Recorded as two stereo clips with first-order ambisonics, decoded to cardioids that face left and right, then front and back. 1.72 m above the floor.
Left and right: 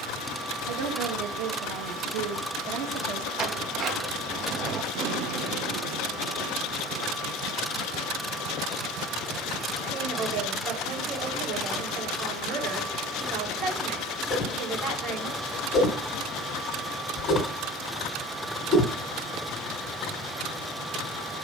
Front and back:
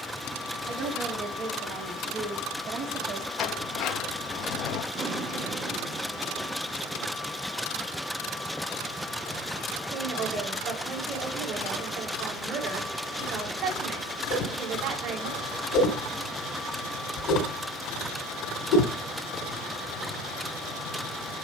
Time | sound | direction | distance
0.7 | a woman speaking | 115° right | 2 m
3.4 | a sliding door | 35° right | 0.7 m
4.9 | an explosion | 100° right | 1.7 m
9.9 | a woman speaking | 110° right | 6 m
14.3 | a whoosh | 20° left | 3 m